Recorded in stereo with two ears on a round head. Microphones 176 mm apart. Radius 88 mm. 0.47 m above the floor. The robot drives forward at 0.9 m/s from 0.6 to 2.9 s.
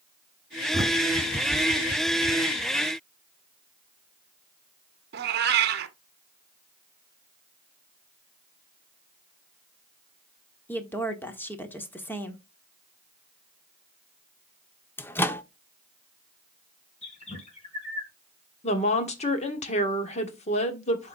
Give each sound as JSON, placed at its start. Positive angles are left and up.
{"t": 0.7, "sound": "a bird", "side_deg": -20, "distance_m": 2.5}
{"t": 5.1, "sound": "a cat meowing", "side_deg": -55, "distance_m": 0.9}
{"t": 10.7, "sound": "a woman speaking", "side_deg": 10, "distance_m": 1.1}
{"t": 15.0, "sound": "a microwave", "side_deg": 10, "distance_m": 0.6}
{"t": 17.0, "sound": "a bird", "side_deg": 35, "distance_m": 3.0}
{"t": 18.6, "sound": "a woman speaking", "side_deg": 35, "distance_m": 1.4}